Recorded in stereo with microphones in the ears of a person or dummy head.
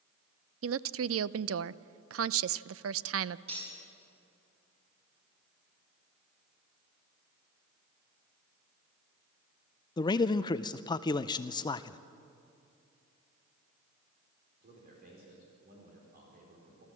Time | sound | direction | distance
0.6 | a woman speaking | 70° right (ahead or behind) | 0.5 m
3.5 | cutlery clinking | 35° right (ahead or behind) | 7.5 m
10.0 | a man speaking | 25° left (ahead or behind) | 0.5 m
14.6 | a man speaking | 45° right (ahead or behind) | 4.5 m